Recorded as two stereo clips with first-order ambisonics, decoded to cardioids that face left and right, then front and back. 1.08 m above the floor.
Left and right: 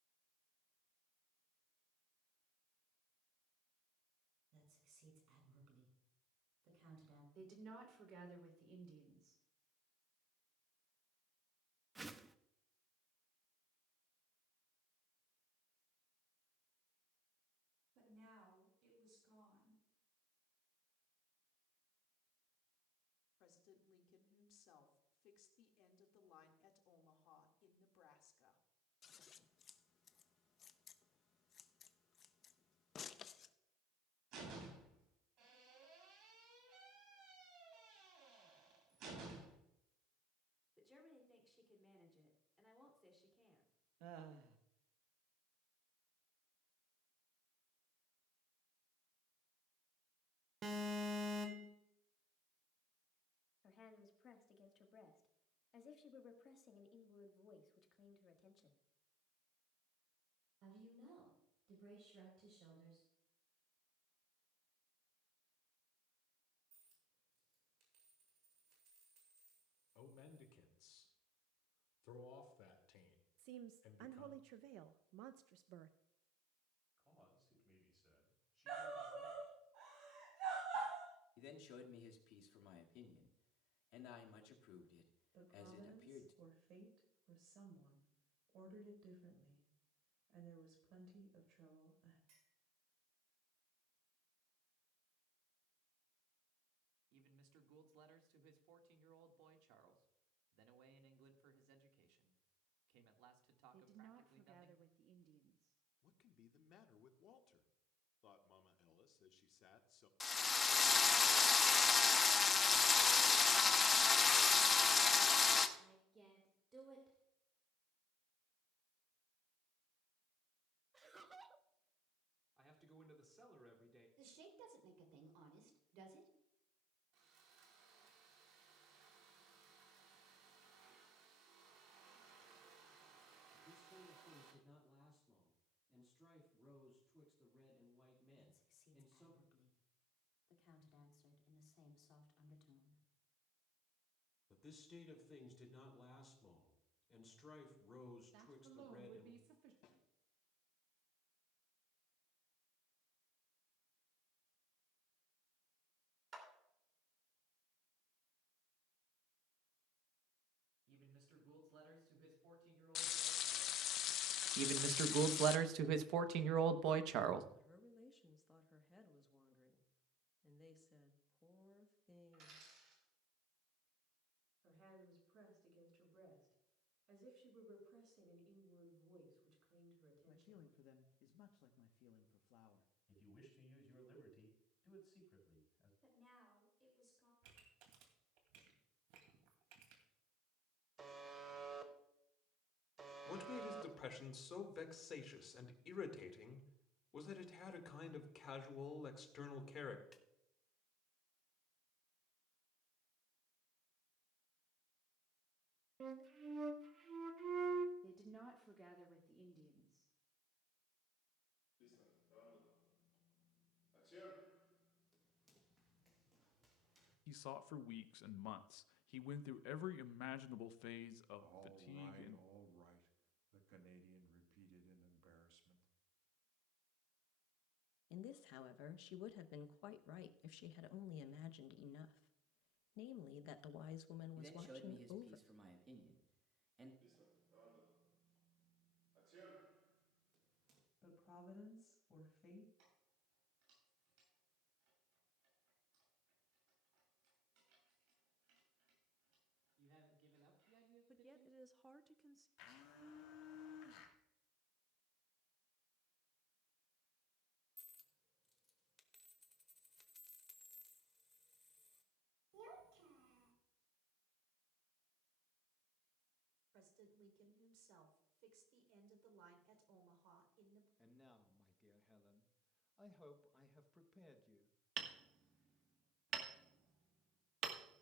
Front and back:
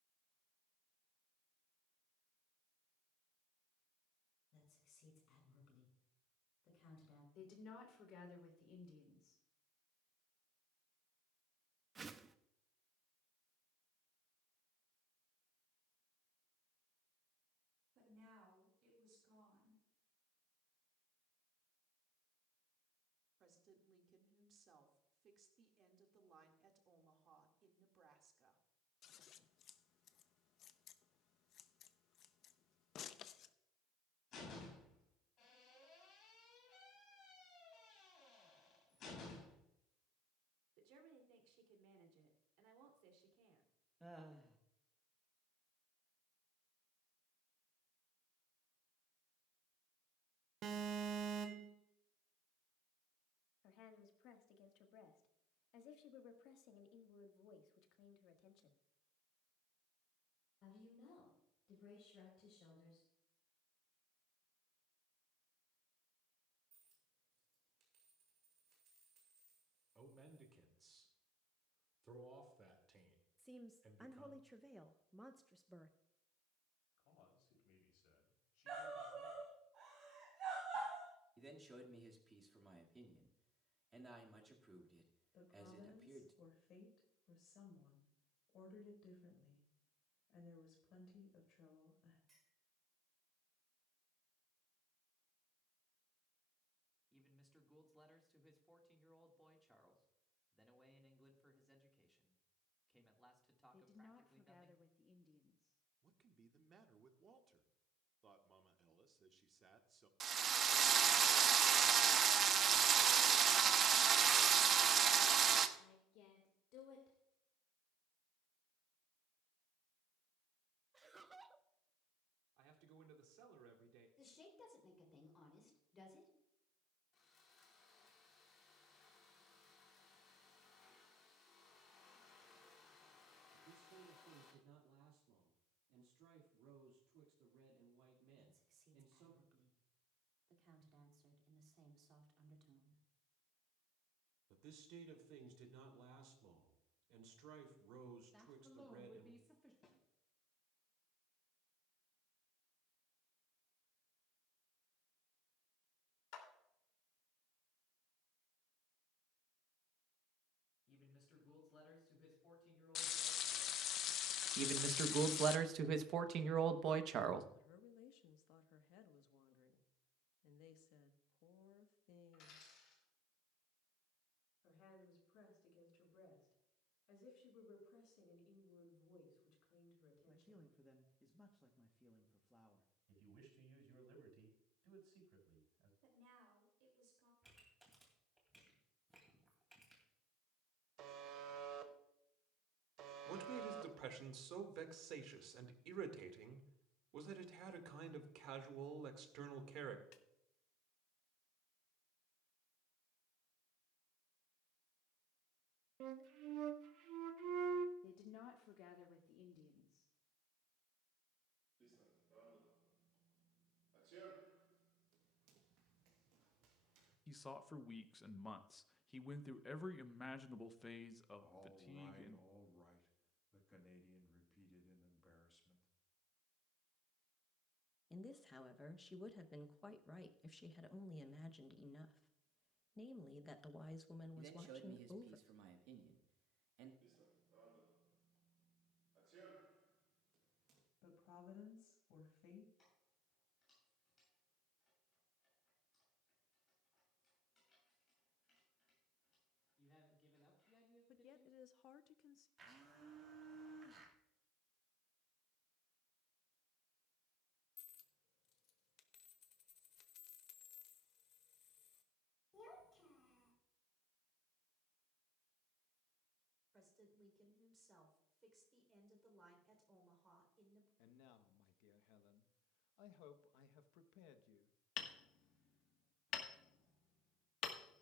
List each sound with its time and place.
4.5 s a woman speaking: 50° right, 6.5 m
7.3 s a woman speaking: 45° right, 3.5 m
11.9 s a whoosh: 155° right, 0.6 m
17.9 s a woman speaking: 130° right, 6 m
23.4 s a woman speaking: 125° left, 1.9 m
29.0 s scissors: 40° left, 0.5 m
34.3 s a door slam: 55° right, 6.5 m
40.8 s a woman speaking: 175° left, 3 m
44.0 s laughter: 95° right, 1.1 m
50.6 s an alarm: 145° right, 1.2 m
53.6 s a woman speaking: 30° left, 1.5 m
60.6 s a woman speaking: 50° right, 4 m
66.7 s a dropped coin: 130° right, 7 m
70.0 s a man speaking: 110° left, 2.5 m
73.4 s a woman speaking: 90° right, 0.5 m
77.0 s a man speaking: 5° right, 5 m
78.7 s a scream: 125° right, 3 m
81.4 s a man speaking: 105° left, 2 m
85.3 s a woman speaking: 50° right, 4 m
92.3 s a clink: 105° right, 6 m
97.1 s a man speaking: 90° right, 1.8 m
103.7 s a woman speaking: 70° right, 0.8 m
106.0 s a man speaking: 120° left, 1.1 m
110.2 s a drill: 145° left, 0.7 m
115.8 s a woman speaking: 15° right, 1.7 m
120.9 s laughter: 135° right, 0.6 m
122.6 s a man speaking: 170° right, 2.5 m
124.2 s a woman speaking: 70° right, 3 m
127.1 s sawing: 60° right, 2.5 m
133.5 s a man speaking: straight behind, 2.0 m
138.4 s a woman speaking: 130° left, 2.5 m
144.5 s a man speaking: 160° left, 3 m
148.3 s a woman speaking: 90° right, 1.3 m
149.8 s a snare drum: 70° left, 3 m
156.3 s a clap: 25° right, 2.5 m
160.9 s a man speaking: 60° right, 7.5 m
162.9 s frying: 45° left, 0.6 m
164.6 s a man speaking: 130° right, 0.9 m
167.5 s a woman speaking: 10° left, 1.1 m
172.3 s a dropped coin: 45° right, 6 m
174.6 s a woman speaking: 35° right, 6.5 m
180.3 s a man speaking: 85° left, 0.9 m
183.1 s a man speaking: 155° left, 6 m
186.0 s a woman speaking: straight behind, 2.5 m
187.4 s a pop: 95° right, 2.5 m
191.0 s a buzzer: 155° right, 1.2 m
193.3 s a man speaking: 150° left, 1.7 m
200.1 s a snare drum: 15° left, 0.8 m
206.0 s a flute: 150° right, 0.9 m
208.0 s a woman speaking: 10° right, 1.3 m
211.8 s running footsteps: 115° left, 2.5 m; by 217.2 s 160° right, 4 m
217.3 s a man speaking: 80° left, 0.6 m
221.4 s a man speaking: 80° right, 1.5 m
228.1 s a woman speaking: 80° left, 0.8 m
234.4 s a man speaking: 165° right, 1.4 m
237.0 s running footsteps: 140° right, 1.5 m; by 240.9 s 130° right, 3.5 m
241.0 s a woman speaking: 25° left, 5.5 m
242.8 s keys jangling: 75° right, 7.5 m
249.8 s a man speaking: 70° right, 1.8 m
251.1 s a woman speaking: 10° right, 0.6 m
252.6 s a blender: 110° left, 2 m
257.8 s a dropped coin: 10° left, 0.9 m
262.5 s a child speaking: 70° right, 3.5 m
266.7 s a woman speaking: 105° right, 3.5 m
271.0 s a man speaking: 10° left, 0.9 m
275.0 s hammering: 40° right, 1.3 m